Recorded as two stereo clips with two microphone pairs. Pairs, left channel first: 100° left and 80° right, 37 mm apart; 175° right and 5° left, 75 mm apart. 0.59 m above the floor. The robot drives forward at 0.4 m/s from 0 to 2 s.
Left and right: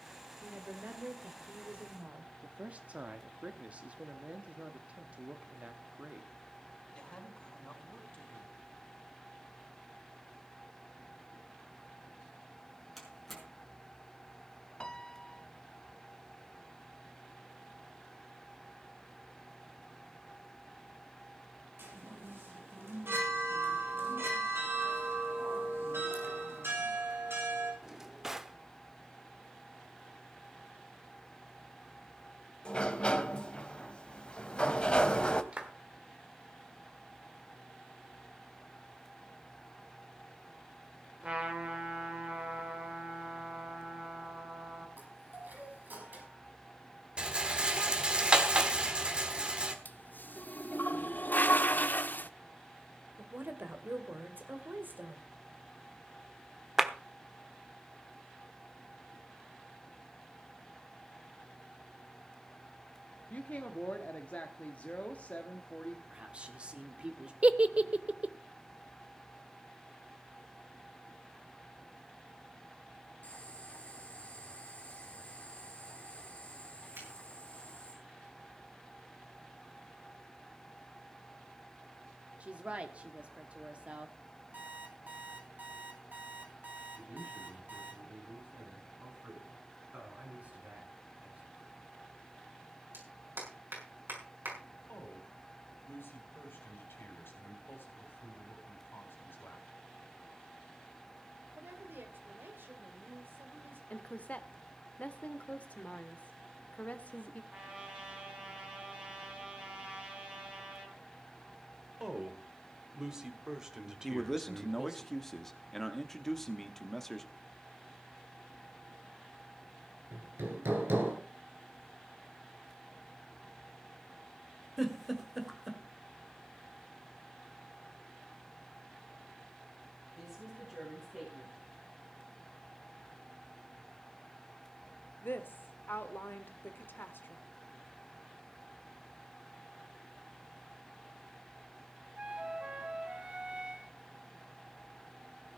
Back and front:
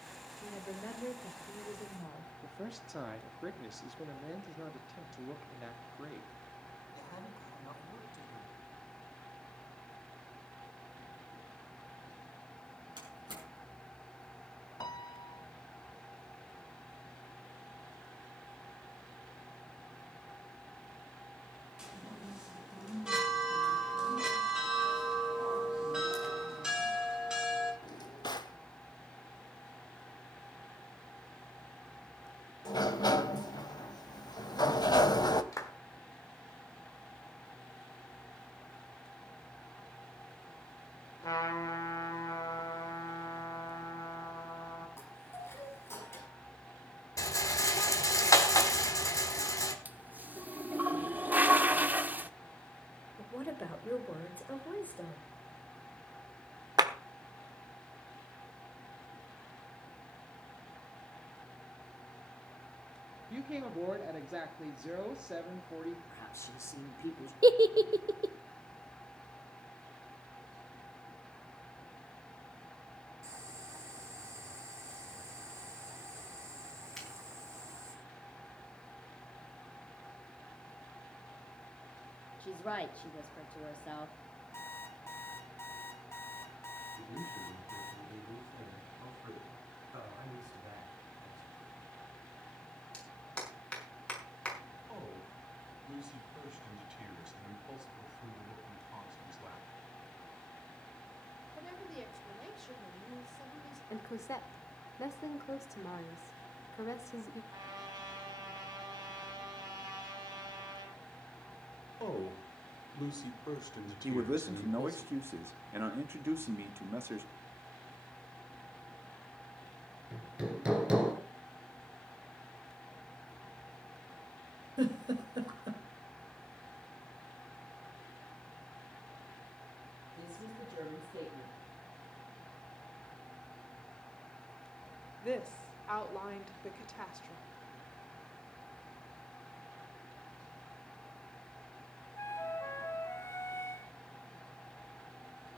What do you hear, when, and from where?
0.4 s a woman speaking: 110° right, 2 m; by 2.3 s 125° right, 2.5 m
2.4 s a man speaking: 85° right, 1.0 m
6.9 s a man speaking: 160° left, 4.5 m
13.0 s a door slam: 10° left, 5 m
14.8 s a piano: 160° left, 0.9 m
21.8 s a chime: 75° right, 4 m
27.8 s a drawer: 165° right, 0.8 m
32.6 s a sliding door: 160° left, 1.0 m
35.5 s a clap: 140° right, 1.9 m
41.2 s a trumpet: 145° right, 2 m
45.0 s a chime: 120° right, 5.5 m
47.2 s a rattle: 145° right, 1.7 m
49.9 s a toilet flushing: 70° left, 0.7 m
53.2 s a woman speaking: 110° right, 2.5 m
56.8 s a clap: 5° right, 1.1 m
63.3 s a woman speaking: 75° left, 1.2 m
66.1 s a man speaking: 135° right, 1.8 m
67.4 s a giggle: 30° right, 0.7 m
73.2 s boiling: 50° left, 5 m
77.0 s a finger snap: 90° right, 7 m
82.4 s a woman speaking: 115° right, 1.3 m
84.5 s an alarm clock: 120° right, 3.5 m
86.9 s a man speaking: 40° right, 6 m
89.9 s a man speaking: 35° right, 7.5 m
92.9 s a clap: 100° right, 6 m
94.9 s a man speaking: 85° left, 3.5 m
101.5 s a woman speaking: 90° right, 2.5 m
103.9 s a woman speaking: 145° left, 1.5 m
107.5 s a trumpet: 20° right, 5 m
112.0 s a man speaking: 160° right, 1.9 m
114.0 s a man speaking: 25° left, 1.2 m
120.1 s hammering: 70° right, 3 m
124.8 s a giggle: 5° left, 2 m
130.2 s a woman speaking: 5° right, 4.5 m
135.2 s a woman speaking: 110° left, 1.5 m
142.2 s a flute: 140° right, 0.7 m